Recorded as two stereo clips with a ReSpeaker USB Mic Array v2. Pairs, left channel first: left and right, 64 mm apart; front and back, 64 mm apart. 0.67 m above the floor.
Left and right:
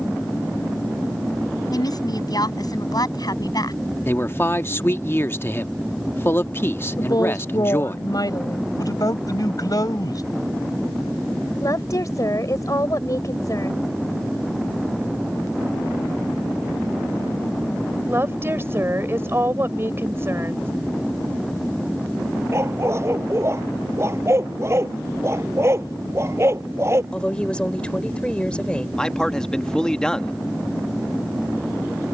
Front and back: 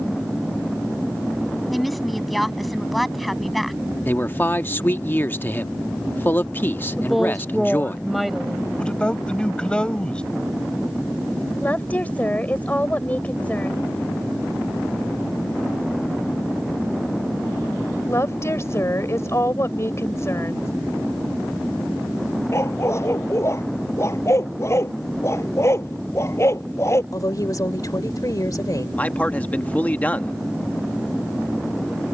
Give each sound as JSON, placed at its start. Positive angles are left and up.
{"t": 1.7, "sound": "a woman speaking", "azimuth_deg": 90}
{"t": 4.0, "sound": "a man speaking", "azimuth_deg": 50}
{"t": 7.0, "sound": "a woman speaking", "azimuth_deg": 90}
{"t": 8.8, "sound": "a man speaking", "azimuth_deg": 75}
{"t": 11.6, "sound": "a woman speaking", "azimuth_deg": 65}
{"t": 18.1, "sound": "a woman speaking", "azimuth_deg": -40}
{"t": 22.5, "sound": "a dog barking", "azimuth_deg": -45}
{"t": 27.1, "sound": "a woman speaking", "azimuth_deg": 15}
{"t": 29.0, "sound": "a man speaking", "azimuth_deg": 25}